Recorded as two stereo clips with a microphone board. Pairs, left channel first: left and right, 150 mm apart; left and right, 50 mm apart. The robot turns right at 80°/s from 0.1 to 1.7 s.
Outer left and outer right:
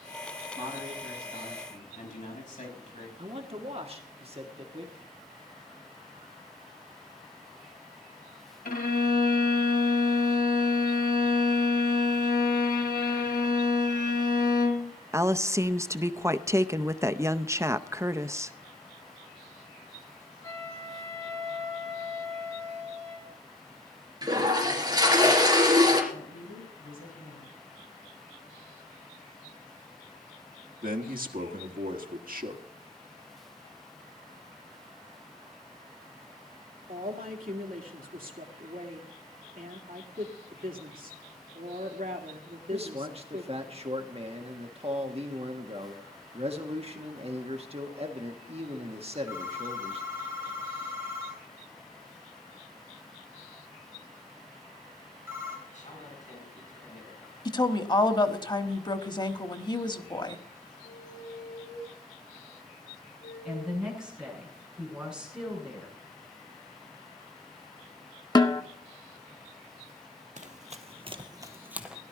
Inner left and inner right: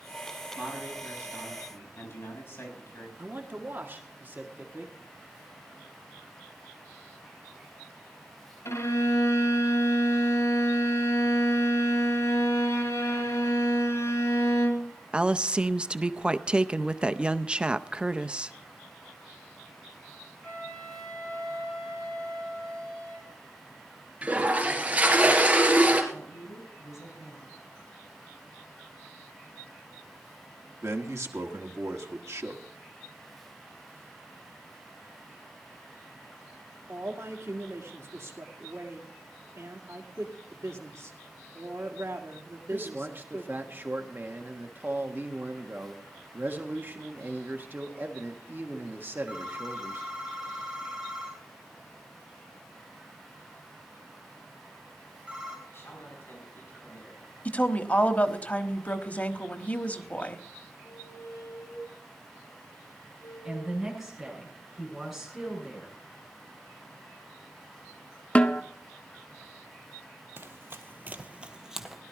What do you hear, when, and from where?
0.6 s a man speaking: 35° right, 6.5 m; by 3.1 s 60° left, 6.5 m
3.2 s a man speaking: 40° right (ahead or behind), 1.7 m
8.7 s a violin: 75° left (ahead or behind), 2 m
15.1 s a woman speaking: 20° right (ahead or behind), 0.5 m
20.4 s a flute: 20° left (ahead or behind), 7 m
24.2 s a toilet flushing: 30° right (ahead or behind), 3 m
26.1 s a woman speaking: 80° left, 5.5 m
30.8 s a man speaking: 70° right (ahead or behind), 1.5 m
36.9 s a woman speaking: 70° right (ahead or behind), 2 m
42.7 s a man speaking: 40° right (ahead or behind), 1.6 m
49.3 s a phone ringing: 15° right (ahead or behind), 3.5 m
55.7 s a man speaking: 55° left (ahead or behind), 5.5 m
57.5 s a woman speaking: 30° left (ahead or behind), 1.1 m
60.8 s a squeak: 85° left, 8.5 m
63.5 s a woman speaking: 5° right (ahead or behind), 8.5 m
68.3 s a snare drum: 30° left (ahead or behind), 0.8 m
70.4 s running footsteps: 55° right (ahead or behind), 1.3 m; by 72.0 s 5° right (ahead or behind), 1.4 m